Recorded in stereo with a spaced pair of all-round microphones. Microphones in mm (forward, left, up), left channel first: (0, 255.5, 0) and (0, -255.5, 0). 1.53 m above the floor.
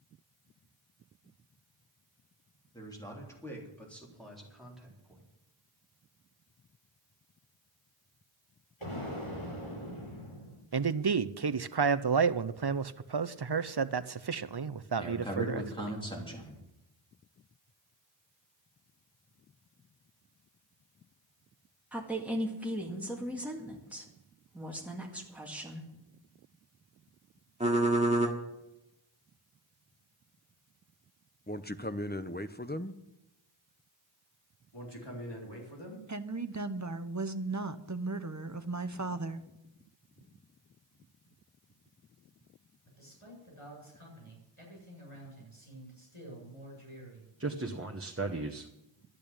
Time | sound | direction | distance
2.7 | a man speaking | 10° left (ahead or behind) | 3 m
8.8 | an explosion | 75° left (ahead or behind) | 5.5 m
10.7 | a man speaking | 50° right (ahead or behind) | 0.6 m
15.0 | a man speaking | 10° left (ahead or behind) | 3.5 m
21.9 | a woman speaking | 5° right (ahead or behind) | 2 m
27.6 | typing on a keyboard | 15° right (ahead or behind) | 1.6 m
31.5 | a man speaking | 20° left (ahead or behind) | 0.7 m
34.7 | a man speaking | 55° left (ahead or behind) | 3.5 m
36.1 | a woman speaking | 35° right (ahead or behind) | 0.9 m
42.9 | a man speaking | 80° left | 8 m
47.4 | a man speaking | 25° right (ahead or behind) | 1.0 m